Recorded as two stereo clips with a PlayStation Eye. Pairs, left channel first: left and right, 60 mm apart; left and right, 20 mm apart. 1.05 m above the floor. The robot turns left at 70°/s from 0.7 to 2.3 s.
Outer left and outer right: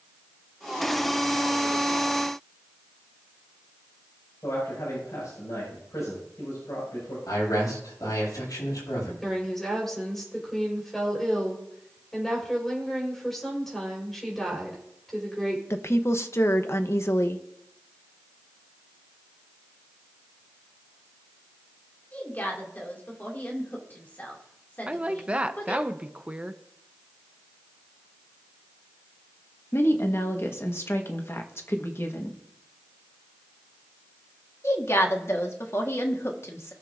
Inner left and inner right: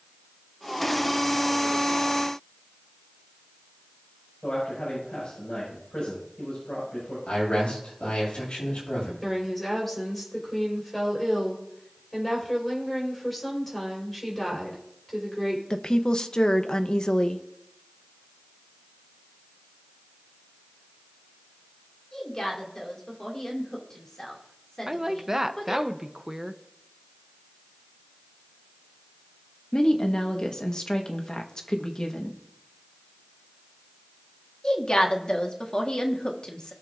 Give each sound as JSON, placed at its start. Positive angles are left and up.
{"t": 4.4, "sound": "a man speaking", "side_deg": 70, "distance_m": 6.0}
{"t": 7.3, "sound": "a man speaking", "side_deg": 80, "distance_m": 6.5}
{"t": 9.2, "sound": "a woman speaking", "side_deg": 5, "distance_m": 4.5}
{"t": 15.7, "sound": "a woman speaking", "side_deg": 45, "distance_m": 0.8}
{"t": 22.1, "sound": "a woman speaking", "side_deg": 30, "distance_m": 2.5}
{"t": 24.9, "sound": "a woman speaking", "side_deg": -20, "distance_m": 0.7}
{"t": 29.7, "sound": "a woman speaking", "side_deg": 45, "distance_m": 1.2}
{"t": 34.6, "sound": "a woman speaking", "side_deg": 50, "distance_m": 1.5}